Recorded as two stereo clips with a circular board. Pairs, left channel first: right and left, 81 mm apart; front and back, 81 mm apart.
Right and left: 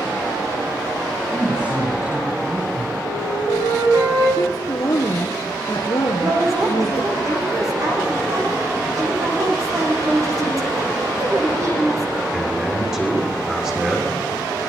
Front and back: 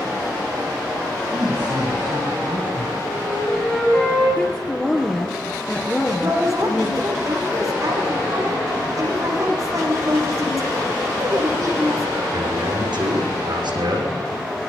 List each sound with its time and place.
1.3 s a man speaking: 170° left, 9.5 m
3.0 s a flute: 65° left, 9.5 m
4.4 s a woman speaking: 80° right, 2 m
6.0 s a woman speaking: 135° left, 6.5 m
12.3 s a man speaking: 170° left, 6.5 m